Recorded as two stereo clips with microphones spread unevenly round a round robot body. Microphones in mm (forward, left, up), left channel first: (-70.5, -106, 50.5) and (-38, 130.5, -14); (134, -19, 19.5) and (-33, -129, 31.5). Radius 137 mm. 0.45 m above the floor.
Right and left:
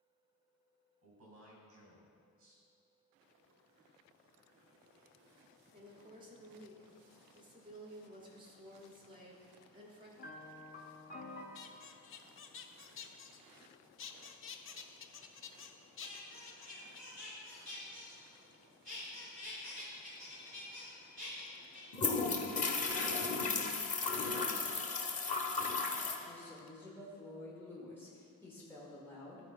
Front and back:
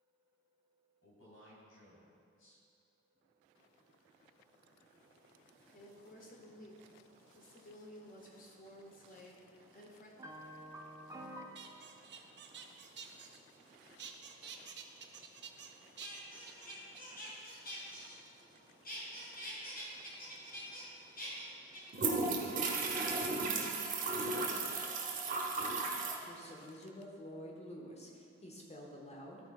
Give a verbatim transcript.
Opaline Jones. In the course of a week, the civilian was her sworn slave, then friend. He spelled aloud,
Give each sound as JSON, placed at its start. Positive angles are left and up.
{"t": 1.0, "sound": "a man speaking", "azimuth_deg": 60, "distance_m": 3.0}
{"t": 5.7, "sound": "a woman speaking", "azimuth_deg": 40, "distance_m": 1.3}
{"t": 10.2, "sound": "a piano", "azimuth_deg": -95, "distance_m": 0.8}
{"t": 11.6, "sound": "a squeak", "azimuth_deg": -135, "distance_m": 0.7}
{"t": 16.0, "sound": "a squeak", "azimuth_deg": -10, "distance_m": 3.5}
{"t": 21.9, "sound": "a toilet flushing", "azimuth_deg": -160, "distance_m": 1.0}
{"t": 26.3, "sound": "a woman speaking", "azimuth_deg": -5, "distance_m": 1.2}